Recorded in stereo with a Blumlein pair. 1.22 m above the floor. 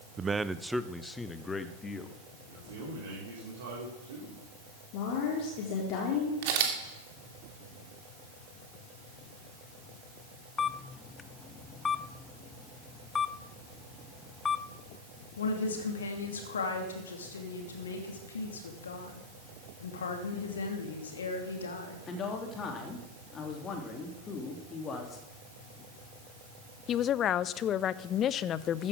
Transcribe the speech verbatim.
The man had certainly seen a great deal. That's the only name he's entitled to. Mars is a dying... One of his companions cried to Justinian to make his peace with God and pardon his enemies ere he died. And all the time, I was wondering who he was. He was aroused to a recognition of their beauty.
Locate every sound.
0.2 s a man speaking: 20° right, 0.6 m; by 2.2 s 20° left, 1.6 m
2.5 s a man speaking: 60° right, 4.5 m
4.9 s a woman speaking: 40° left, 3.5 m
6.4 s a camera shutter: 50° right, 3 m
10.6 s a camera shutter: 20° left, 0.5 m
15.4 s a woman speaking: 65° left, 2.5 m
22.1 s a man speaking: 25° left, 3 m
26.9 s a woman speaking: 30° left, 0.6 m